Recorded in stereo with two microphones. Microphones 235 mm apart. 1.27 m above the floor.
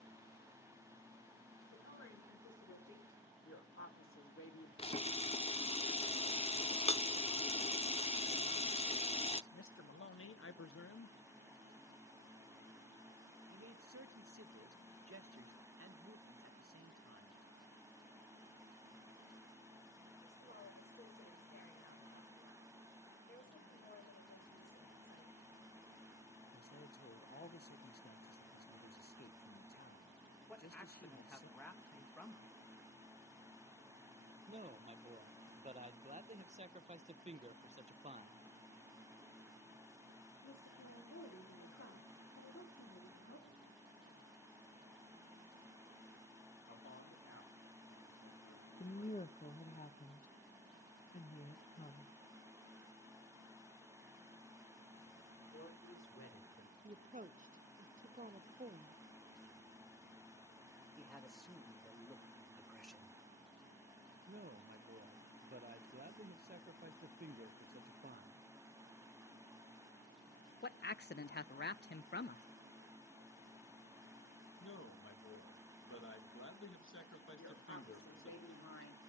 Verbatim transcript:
Mister Maloney, I presume? He made certain signals, gestures, and movements at the same time. Well, still being carried out. There's something going on in Consider to all the circumstances of his mother's escape from the town. What accident has Raft come from? No, my boy, but I'd gladly have sacrificed a finger for such a find. The miracle had happened, and he had come. Dorothy's wedding. He approached and took on a form. He had assumed a look of aggression. No, my boy, but I'd gladly have sacrificed a finger for such a find. What accident hath rapt him from us? No, my boy, but I'd gladly have sacrificed a finger for such a find.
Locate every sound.
1.7 s a woman speaking: 80° left, 10 m
3.4 s a woman speaking: 65° left (ahead or behind), 2.5 m
4.8 s a camera shutter: 25° left (ahead or behind), 0.7 m
9.5 s a man speaking: 65° left (ahead or behind), 0.5 m
13.5 s a man speaking: 65° right (ahead or behind), 1.1 m
20.2 s a woman speaking: 50° left (ahead or behind), 6 m
26.5 s a man speaking: 40° left (ahead or behind), 1.1 m
30.5 s a man speaking: 5° left (ahead or behind), 1.8 m
34.5 s a man speaking: 30° right (ahead or behind), 0.7 m
40.4 s a woman speaking: 75° left (ahead or behind), 4 m
46.7 s a man speaking: 60° left (ahead or behind), 3 m
48.8 s a woman speaking: 30° left (ahead or behind), 0.8 m
55.5 s a man speaking: 60° left (ahead or behind), 3.5 m
56.8 s a woman speaking: 35° right (ahead or behind), 0.6 m
61.0 s a man speaking: centre (ahead or behind), 1.8 m
64.3 s a man speaking: 40° right (ahead or behind), 0.6 m
70.6 s a man speaking: 45° left (ahead or behind), 0.5 m
74.6 s a man speaking: 60° left (ahead or behind), 1.8 m
77.4 s a woman speaking: 60° left (ahead or behind), 3 m